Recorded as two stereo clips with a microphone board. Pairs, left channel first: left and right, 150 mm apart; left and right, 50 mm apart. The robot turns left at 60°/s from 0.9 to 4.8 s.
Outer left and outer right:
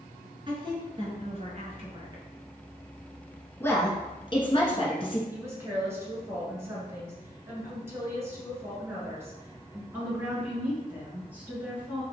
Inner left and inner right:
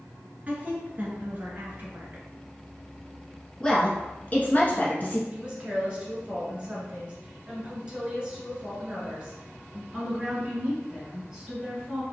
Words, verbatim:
I think then over afterward. Well, it's much better to see. He was careless to a fault in some things, and punctilious to a fault in others. On the ground beneath them stood their fault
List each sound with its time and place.
0.5 s a woman speaking: 50° right, 1.4 m; by 2.2 s 130° right, 1.4 m
3.6 s a woman speaking: 160° left, 1.3 m; by 5.2 s 85° left, 1.3 m
5.3 s a woman speaking: 15° right (ahead or behind), 1.6 m
9.9 s a woman speaking: 10° right (ahead or behind), 1.9 m